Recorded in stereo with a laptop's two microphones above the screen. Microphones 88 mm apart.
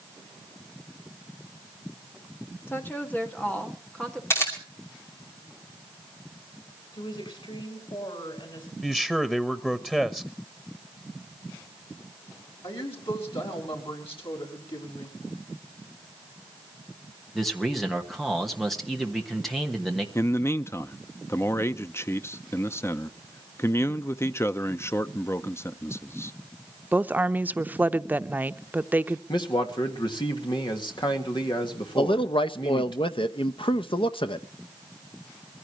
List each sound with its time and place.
2.7 s a woman speaking: 25° left (ahead or behind), 1.2 m; by 4.2 s 10° left (ahead or behind), 1.8 m
4.3 s a camera shutter: 30° left (ahead or behind), 3 m
6.9 s a woman speaking: 75° left (ahead or behind), 9 m
8.8 s a man speaking: 5° left (ahead or behind), 0.9 m
12.6 s a woman speaking: 85° left, 5.5 m
17.3 s a man speaking: centre (ahead or behind), 1.3 m
20.1 s a man speaking: 30° left (ahead or behind), 0.6 m
26.9 s a woman speaking: 20° right (ahead or behind), 0.7 m
29.3 s a man speaking: 60° left (ahead or behind), 1.8 m
32.0 s a man speaking: 70° left (ahead or behind), 0.8 m